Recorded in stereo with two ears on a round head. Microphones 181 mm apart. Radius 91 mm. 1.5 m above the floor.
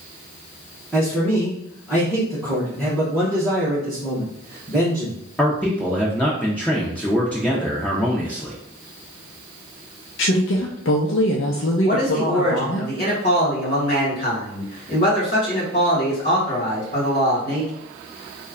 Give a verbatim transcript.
As for me, I hate the court and have but one desire at this moment, vengeance. Our people have not been trained to work together harmoniously. Should we get up boldly and ask Lily? What is the origin of the inequality among mankind, and whether such inequality is authorized by the law of nature?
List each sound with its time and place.
0.9 s a man speaking: centre (ahead or behind), 1.3 m
5.4 s a man speaking: 5° left (ahead or behind), 0.5 m
10.2 s a woman speaking: 65° left (ahead or behind), 0.5 m
11.8 s a man speaking: 40° left (ahead or behind), 2 m